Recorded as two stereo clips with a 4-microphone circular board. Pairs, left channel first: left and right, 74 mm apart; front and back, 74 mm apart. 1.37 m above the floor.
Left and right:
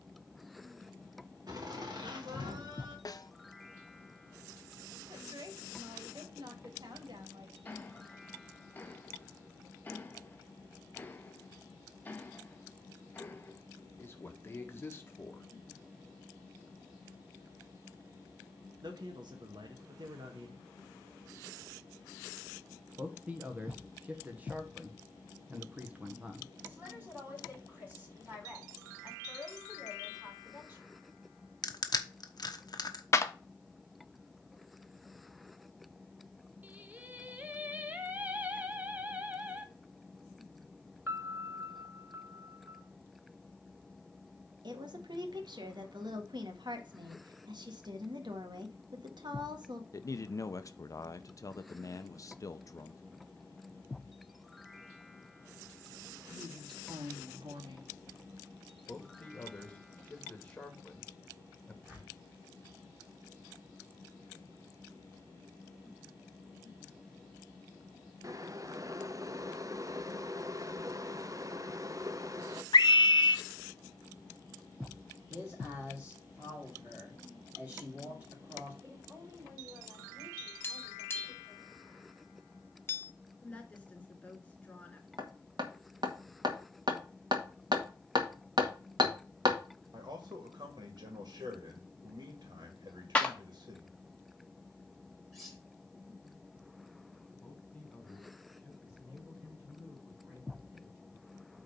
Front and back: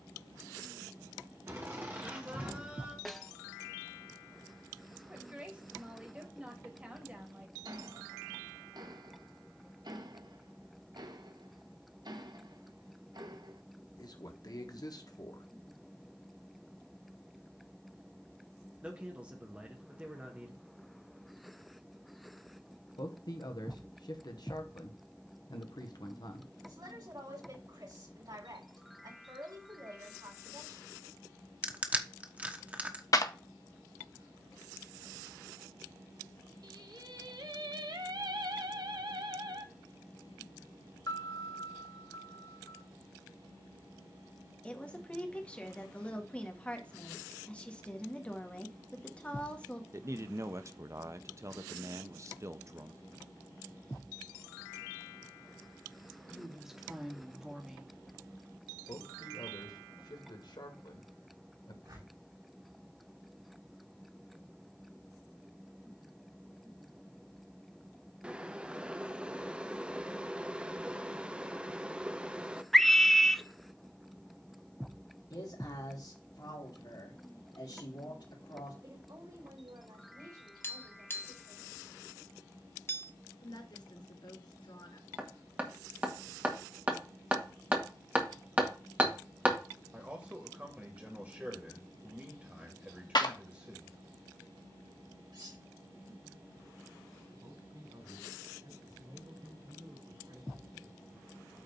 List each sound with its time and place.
1.5 s laughter: 125° right, 1.4 m; by 3.0 s 105° right, 1.9 m
3.0 s a snare drum: 90° left, 0.5 m
5.1 s a woman speaking: 105° right, 2.5 m
7.7 s ticking: 155° left, 0.9 m
14.0 s a man speaking: 35° left, 1.3 m
18.8 s a man speaking: 105° right, 1.5 m
23.0 s a man speaking: 20° right, 1.3 m
26.6 s a woman speaking: 155° right, 5 m
31.6 s crushing: 115° left, 1.0 m
33.1 s a clap: 40° left, 0.8 m
36.6 s singing: 155° right, 1.0 m
41.1 s a piano: 35° right, 0.9 m
44.6 s a woman speaking: 75° right, 1.7 m
49.9 s a man speaking: 135° left, 0.8 m
56.3 s a woman speaking: 95° right, 1.9 m
58.9 s a man speaking: 15° left, 2.5 m
61.8 s a whoosh: 155° right, 5 m
68.2 s boiling: 110° right, 0.6 m
72.7 s a scream: 90° left, 0.8 m
75.3 s a man speaking: 25° right, 2.5 m
78.8 s a woman speaking: 155° right, 4.5 m
80.6 s tapping: 45° left, 0.9 m
83.4 s a woman speaking: 20° left, 3.5 m
85.2 s hammering: 110° right, 1.7 m
89.9 s a man speaking: 110° right, 2.5 m
93.2 s a clap: 15° left, 1.5 m
95.3 s cutlery clinking: 175° left, 3.5 m
97.4 s a man speaking: 165° left, 3.5 m
98.8 s a man speaking: 165° right, 5 m